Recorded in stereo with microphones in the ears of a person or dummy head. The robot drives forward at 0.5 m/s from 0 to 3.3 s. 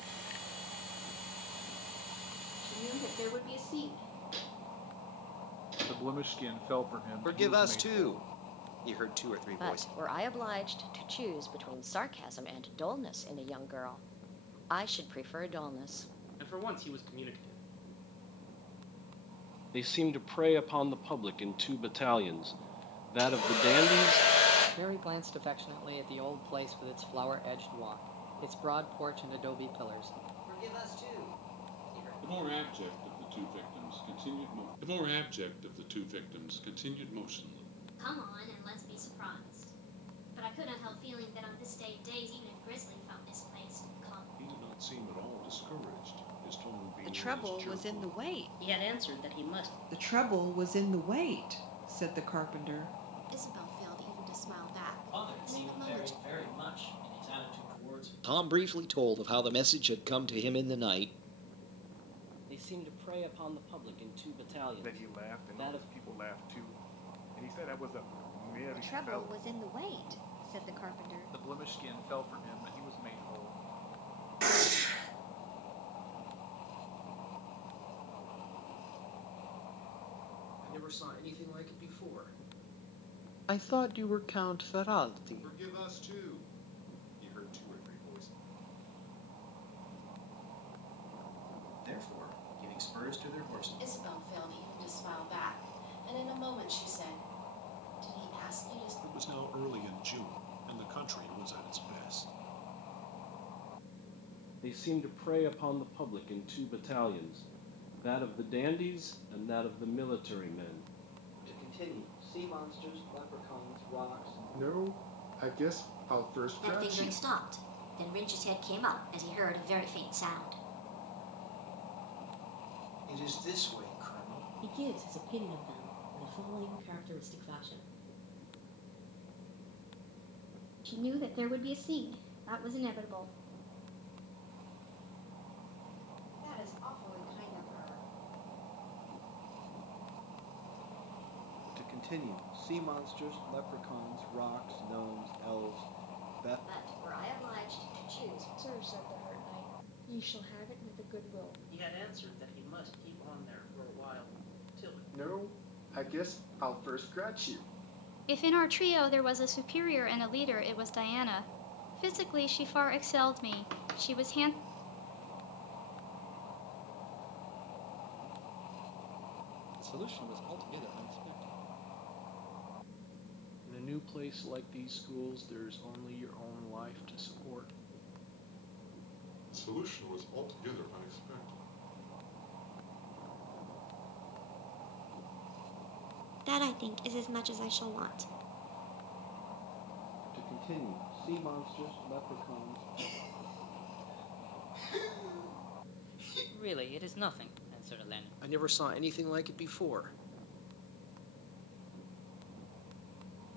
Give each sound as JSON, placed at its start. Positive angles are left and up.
{"t": 2.6, "sound": "a woman speaking", "side_deg": 30, "distance_m": 3.5}
{"t": 4.3, "sound": "a microwave", "side_deg": -35, "distance_m": 3.0}
{"t": 5.9, "sound": "a man speaking", "side_deg": -10, "distance_m": 0.6}
{"t": 7.2, "sound": "a man speaking", "side_deg": 80, "distance_m": 0.8}
{"t": 9.6, "sound": "a woman speaking", "side_deg": 0, "distance_m": 0.7}
{"t": 16.4, "sound": "a man speaking", "side_deg": 15, "distance_m": 1.6}
{"t": 19.7, "sound": "a man speaking", "side_deg": 5, "distance_m": 0.6}
{"t": 23.2, "sound": "a hair dryer", "side_deg": 30, "distance_m": 6.0}
{"t": 24.8, "sound": "a man speaking", "side_deg": -30, "distance_m": 0.6}
{"t": 30.5, "sound": "a man speaking", "side_deg": 50, "distance_m": 4.0}
{"t": 32.2, "sound": "a man speaking", "side_deg": -35, "distance_m": 1.8}
{"t": 34.8, "sound": "a man speaking", "side_deg": -35, "distance_m": 1.0}
{"t": 38.0, "sound": "a woman speaking", "side_deg": 65, "distance_m": 4.0}
{"t": 44.4, "sound": "a man speaking", "side_deg": -50, "distance_m": 1.2}
{"t": 47.0, "sound": "a woman speaking", "side_deg": 0, "distance_m": 0.8}
{"t": 48.6, "sound": "a woman speaking", "side_deg": 45, "distance_m": 2.0}
{"t": 49.9, "sound": "a woman speaking", "side_deg": -45, "distance_m": 0.8}
{"t": 53.3, "sound": "a woman speaking", "side_deg": -65, "distance_m": 1.8}
{"t": 55.1, "sound": "a man speaking", "side_deg": 35, "distance_m": 6.0}
{"t": 58.2, "sound": "a man speaking", "side_deg": -25, "distance_m": 0.6}
{"t": 62.5, "sound": "a man speaking", "side_deg": -30, "distance_m": 0.8}
{"t": 64.8, "sound": "a man speaking", "side_deg": 10, "distance_m": 1.5}
{"t": 68.7, "sound": "a woman speaking", "side_deg": -15, "distance_m": 0.9}
{"t": 71.3, "sound": "a man speaking", "side_deg": 10, "distance_m": 1.2}
{"t": 74.4, "sound": "a gunshot", "side_deg": -45, "distance_m": 3.0}
{"t": 80.6, "sound": "a man speaking", "side_deg": 55, "distance_m": 5.0}
{"t": 83.5, "sound": "a woman speaking", "side_deg": 25, "distance_m": 0.8}
{"t": 85.4, "sound": "a man speaking", "side_deg": 65, "distance_m": 3.0}
{"t": 91.8, "sound": "a man speaking", "side_deg": -75, "distance_m": 3.5}
{"t": 93.8, "sound": "a woman speaking", "side_deg": 35, "distance_m": 6.5}
{"t": 99.0, "sound": "a man speaking", "side_deg": -85, "distance_m": 1.2}
{"t": 104.6, "sound": "a man speaking", "side_deg": 45, "distance_m": 0.9}
{"t": 111.4, "sound": "a man speaking", "side_deg": 35, "distance_m": 5.0}
{"t": 114.5, "sound": "a man speaking", "side_deg": -60, "distance_m": 0.8}
{"t": 116.6, "sound": "a woman speaking", "side_deg": -70, "distance_m": 2.5}
{"t": 123.1, "sound": "a man speaking", "side_deg": 65, "distance_m": 5.0}
{"t": 124.6, "sound": "a woman speaking", "side_deg": -30, "distance_m": 1.5}
{"t": 130.8, "sound": "a woman speaking", "side_deg": -25, "distance_m": 1.8}
{"t": 136.4, "sound": "a woman speaking", "side_deg": 35, "distance_m": 5.5}
{"t": 141.7, "sound": "a man speaking", "side_deg": -55, "distance_m": 0.9}
{"t": 146.7, "sound": "a woman speaking", "side_deg": 60, "distance_m": 6.0}
{"t": 148.6, "sound": "a woman speaking", "side_deg": 20, "distance_m": 1.7}
{"t": 151.7, "sound": "a woman speaking", "side_deg": 50, "distance_m": 5.5}
{"t": 155.1, "sound": "a man speaking", "side_deg": 5, "distance_m": 2.5}
{"t": 158.3, "sound": "a woman speaking", "side_deg": 80, "distance_m": 0.9}
{"t": 163.5, "sound": "knocking", "side_deg": -60, "distance_m": 0.9}
{"t": 169.8, "sound": "a man speaking", "side_deg": -25, "distance_m": 1.1}
{"t": 173.7, "sound": "a man speaking", "side_deg": 5, "distance_m": 0.6}
{"t": 179.5, "sound": "a man speaking", "side_deg": 85, "distance_m": 4.0}
{"t": 186.5, "sound": "a woman speaking", "side_deg": -25, "distance_m": 0.5}
{"t": 190.2, "sound": "a man speaking", "side_deg": 40, "distance_m": 1.1}
{"t": 193.0, "sound": "a gasp", "side_deg": 30, "distance_m": 5.0}
{"t": 196.5, "sound": "a man speaking", "side_deg": 35, "distance_m": 0.8}
{"t": 198.4, "sound": "a man speaking", "side_deg": 85, "distance_m": 0.7}